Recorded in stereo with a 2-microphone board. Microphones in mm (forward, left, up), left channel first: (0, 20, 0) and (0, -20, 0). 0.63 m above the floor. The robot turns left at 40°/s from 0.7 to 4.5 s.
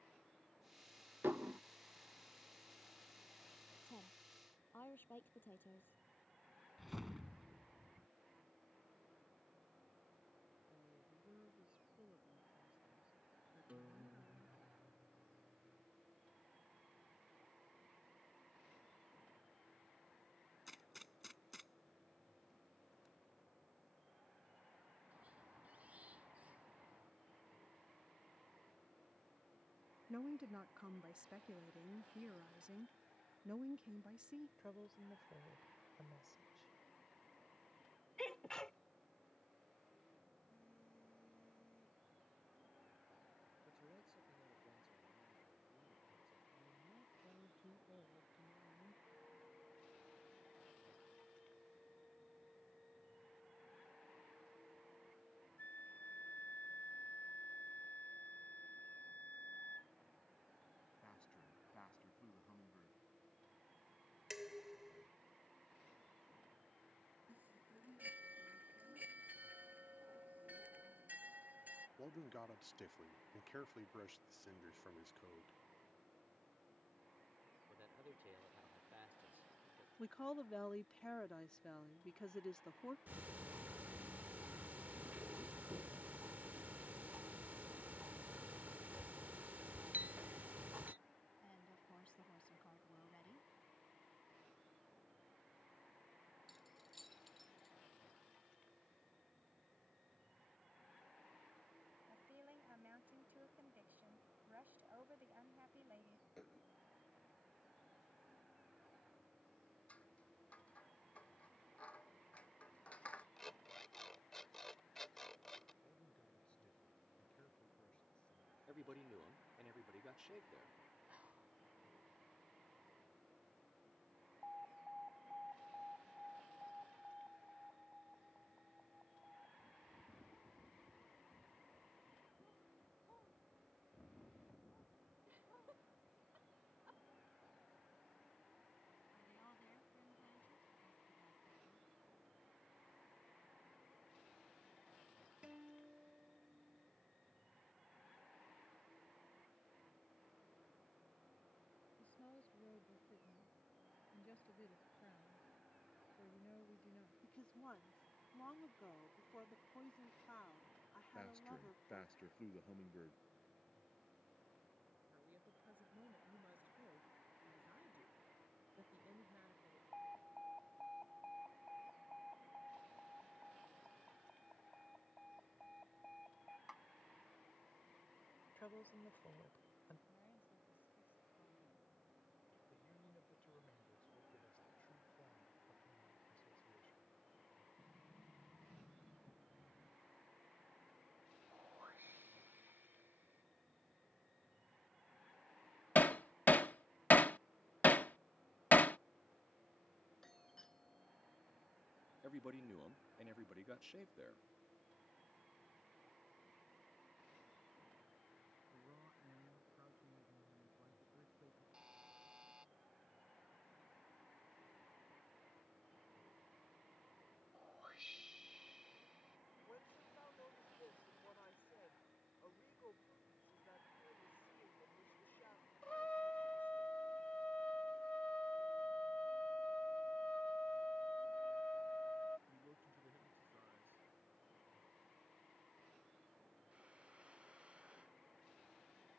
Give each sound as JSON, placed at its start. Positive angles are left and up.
{"t": 1.2, "sound": "dishes clattering", "side_deg": -70}
{"t": 3.9, "sound": "a woman speaking", "side_deg": 35}
{"t": 6.8, "sound": "a whoosh", "side_deg": -5}
{"t": 10.7, "sound": "a woman speaking", "side_deg": -30}
{"t": 13.7, "sound": "a guitar", "side_deg": -35}
{"t": 20.7, "sound": "a gunshot", "side_deg": -5}
{"t": 25.1, "sound": "a squeak", "side_deg": -40}
{"t": 30.1, "sound": "a woman speaking", "side_deg": -25}
{"t": 34.6, "sound": "a woman speaking", "side_deg": -5}
{"t": 38.2, "sound": "a sneeze", "side_deg": 20}
{"t": 40.5, "sound": "a phone buzzing", "side_deg": 35}
{"t": 43.6, "sound": "a man speaking", "side_deg": -20}
{"t": 46.5, "sound": "a man speaking", "side_deg": -5}
{"t": 49.0, "sound": "a flute", "side_deg": 15}
{"t": 55.6, "sound": "a flute", "side_deg": 55}
{"t": 61.0, "sound": "a man speaking", "side_deg": 30}
{"t": 64.3, "sound": "dishes clattering", "side_deg": -10}
{"t": 67.3, "sound": "a chime", "side_deg": -50}
{"t": 72.0, "sound": "a man speaking", "side_deg": 0}
{"t": 77.7, "sound": "a man speaking", "side_deg": -55}
{"t": 80.0, "sound": "a woman speaking", "side_deg": 25}
{"t": 83.1, "sound": "ticking", "side_deg": -50}
{"t": 89.9, "sound": "a clink", "side_deg": -55}
{"t": 91.4, "sound": "a woman speaking", "side_deg": 35}
{"t": 96.5, "sound": "keys jangling", "side_deg": 0}
{"t": 102.1, "sound": "a woman speaking", "side_deg": -55}
{"t": 106.4, "sound": "dishes clattering", "side_deg": 10}
{"t": 109.9, "sound": "scissors", "side_deg": 35}
{"t": 113.4, "sound": "an alarm clock", "side_deg": 15}
{"t": 115.8, "sound": "a man speaking", "side_deg": 30}
{"t": 118.7, "sound": "a man speaking", "side_deg": -15}
{"t": 121.1, "sound": "whispering", "side_deg": -40}
{"t": 124.4, "sound": "an alarm", "side_deg": 5}
{"t": 129.6, "sound": "a bird", "side_deg": 35}
{"t": 135.3, "sound": "laughter", "side_deg": -55}
{"t": 139.1, "sound": "a woman speaking", "side_deg": 50}
{"t": 145.4, "sound": "a guitar", "side_deg": -30}
{"t": 152.0, "sound": "a woman speaking", "side_deg": 40}
{"t": 157.2, "sound": "a woman speaking", "side_deg": 35}
{"t": 161.2, "sound": "a man speaking", "side_deg": 25}
{"t": 165.1, "sound": "a woman speaking", "side_deg": -50}
{"t": 169.9, "sound": "an alarm", "side_deg": 0}
{"t": 176.7, "sound": "a snare drum", "side_deg": -5}
{"t": 178.6, "sound": "a woman speaking", "side_deg": 60}
{"t": 180.1, "sound": "a woman speaking", "side_deg": 65}
{"t": 182.7, "sound": "a man speaking", "side_deg": 35}
{"t": 187.8, "sound": "a sliding door", "side_deg": 70}
{"t": 191.5, "sound": "a whoosh", "side_deg": -70}
{"t": 195.9, "sound": "hammering", "side_deg": 55}
{"t": 200.2, "sound": "a doorbell", "side_deg": 15}
{"t": 202.2, "sound": "a man speaking", "side_deg": -10}
{"t": 208.7, "sound": "a man speaking", "side_deg": -65}
{"t": 211.7, "sound": "a buzzer", "side_deg": -20}
{"t": 217.5, "sound": "a whoosh", "side_deg": -15}
{"t": 219.7, "sound": "a woman speaking", "side_deg": 65}
{"t": 225.8, "sound": "a trumpet", "side_deg": 35}
{"t": 232.5, "sound": "a man speaking", "side_deg": -75}
{"t": 236.7, "sound": "breathing", "side_deg": -30}